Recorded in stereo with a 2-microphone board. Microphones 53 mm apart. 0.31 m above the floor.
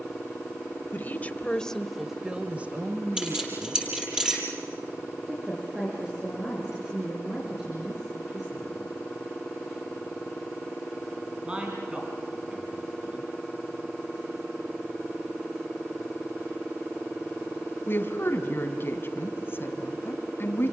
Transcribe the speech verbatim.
Could each person fulfill his own needs? Different types of lives need language needs. My God. We have heard of your engagement, said Martha, and we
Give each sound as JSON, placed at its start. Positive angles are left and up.
{"t": 0.9, "sound": "a woman speaking", "side_deg": 40, "distance_m": 1.5}
{"t": 3.2, "sound": "keys jangling", "side_deg": -15, "distance_m": 7.0}
{"t": 5.3, "sound": "a woman speaking", "side_deg": -15, "distance_m": 4.5}
{"t": 11.4, "sound": "a man speaking", "side_deg": -20, "distance_m": 3.5}
{"t": 17.9, "sound": "a woman speaking", "side_deg": 45, "distance_m": 2.0}